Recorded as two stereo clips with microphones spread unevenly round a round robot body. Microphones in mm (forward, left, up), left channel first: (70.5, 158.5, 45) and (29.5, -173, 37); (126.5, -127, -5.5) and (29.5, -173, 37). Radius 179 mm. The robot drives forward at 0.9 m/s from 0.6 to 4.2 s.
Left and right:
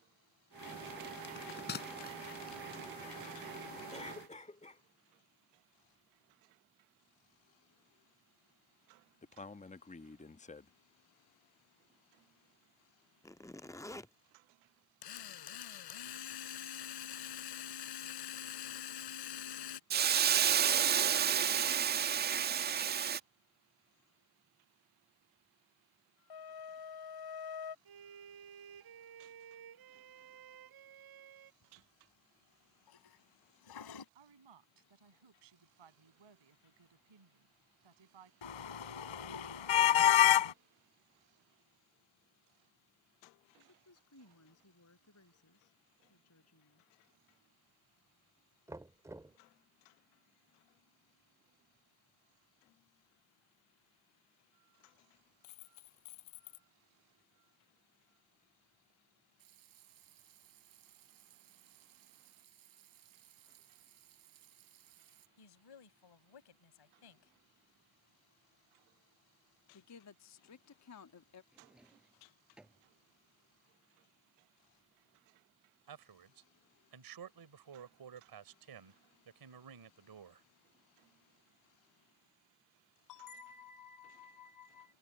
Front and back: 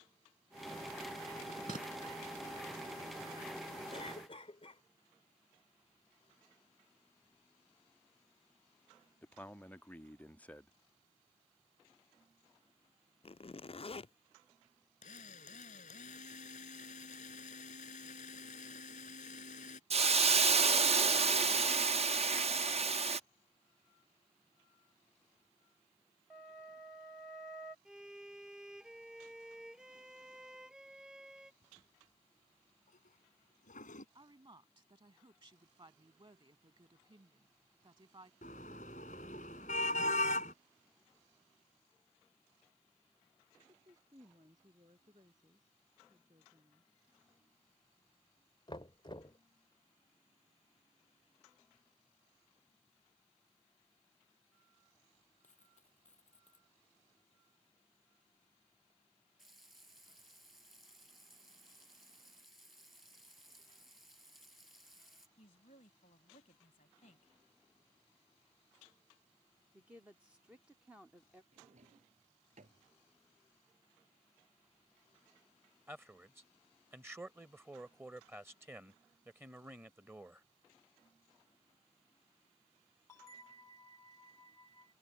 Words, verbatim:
The plowman agreed and said, that I hoped she would find me worthy of her good opinion, that if I... Those green ones he wore at the races, said Georgina. He's really full of wickedness, I think. To give a strict account of everything. Afterwards, and shortly before a quarter past ten, there came a ring at the door.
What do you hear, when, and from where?
1.2 s a bell: 145° left; by 2.6 s 150° left
3.9 s a cough: 10° left
9.2 s a man speaking: 25° left
13.2 s a zipper: straight ahead
15.0 s a drill: 60° left
19.9 s a hiss: 135° right
26.3 s a flute: 110° left
27.9 s a violin: 70° right
31.6 s a toilet flushing: 60° left
34.1 s a woman speaking: 110° right
38.4 s a car horn: 85° left
43.6 s a woman speaking: 135° left
48.7 s knocking: 15° right
55.4 s a dropped coin: 80° left
59.4 s a running tap: 70° right
65.4 s a woman speaking: 70° left
69.7 s a woman speaking: 105° left
71.5 s a drawer: 175° left
75.9 s a man speaking: 80° right
83.1 s a bell: 70° left